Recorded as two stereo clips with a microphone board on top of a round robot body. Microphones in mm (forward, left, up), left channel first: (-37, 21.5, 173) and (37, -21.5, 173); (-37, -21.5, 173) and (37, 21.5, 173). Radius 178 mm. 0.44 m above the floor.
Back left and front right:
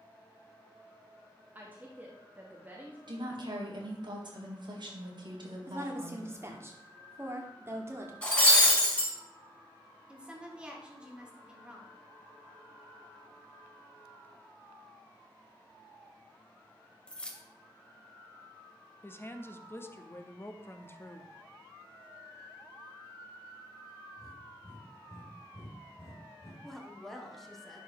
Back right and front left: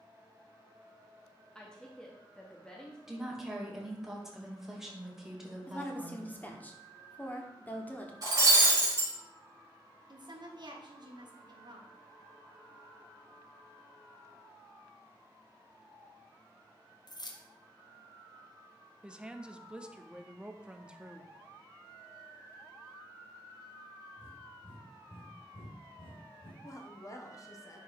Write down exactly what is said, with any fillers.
I take it that the betting... Do not carry any thoughts of infliction with you to the platform. I thought it was soon dispatched. For, though diligent. In some of the actions you must have been wrong. His hands is blistered where the rope run through. Well, well, she said.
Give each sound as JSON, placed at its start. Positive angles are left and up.
{"t": 1.6, "sound": "a woman speaking", "azimuth_deg": -75, "distance_m": 1.4}
{"t": 3.1, "sound": "a woman speaking", "azimuth_deg": -55, "distance_m": 2.0}
{"t": 5.7, "sound": "a woman speaking", "azimuth_deg": -85, "distance_m": 1.6}
{"t": 8.2, "sound": "breaking glass", "azimuth_deg": 75, "distance_m": 3.5}
{"t": 10.1, "sound": "a woman speaking", "azimuth_deg": 50, "distance_m": 1.6}
{"t": 17.1, "sound": "keys jangling", "azimuth_deg": -135, "distance_m": 1.2}
{"t": 19.0, "sound": "a woman speaking", "azimuth_deg": 105, "distance_m": 0.9}
{"t": 24.2, "sound": "breathing", "azimuth_deg": -155, "distance_m": 1.1}
{"t": 26.6, "sound": "a woman speaking", "azimuth_deg": -125, "distance_m": 1.5}